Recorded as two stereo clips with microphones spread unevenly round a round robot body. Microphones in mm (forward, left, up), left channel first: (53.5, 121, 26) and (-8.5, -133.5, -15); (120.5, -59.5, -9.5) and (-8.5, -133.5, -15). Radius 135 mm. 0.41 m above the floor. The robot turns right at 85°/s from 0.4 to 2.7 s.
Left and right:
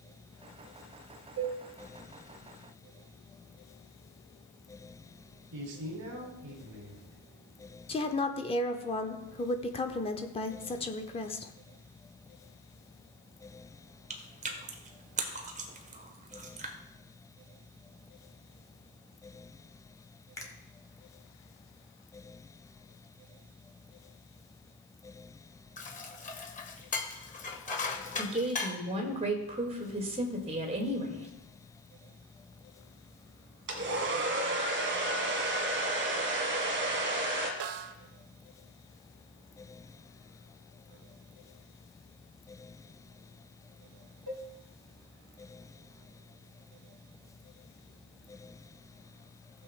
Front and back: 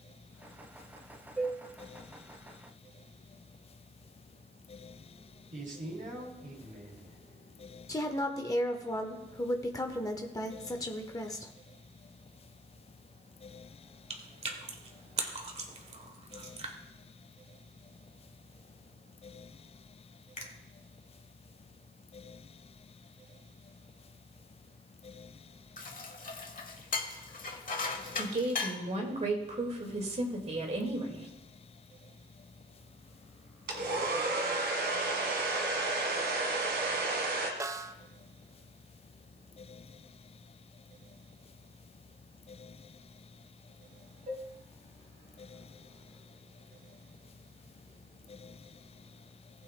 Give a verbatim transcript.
Is he now evening? She had not the air of one who would be complimented by such a request. He gave me one great proof of his sympathy at any rate.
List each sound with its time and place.
1.4 s dishes clattering: 70° right, 4.5 m; by 1.6 s 50° right, 4.5 m
5.5 s a man speaking: 120° right, 2.5 m
7.9 s a woman speaking: 20° left, 0.8 m
14.1 s chewing: 140° right, 1.2 m
20.4 s a finger snap: 5° right, 1.9 m
25.8 s dishes clattering: 10° left, 1.2 m
28.2 s a woman speaking: 150° right, 1.7 m
33.7 s a hair dryer: 155° right, 1.7 m
37.6 s a snare drum: 80° right, 0.5 m
44.3 s dishes clattering: 115° right, 2.0 m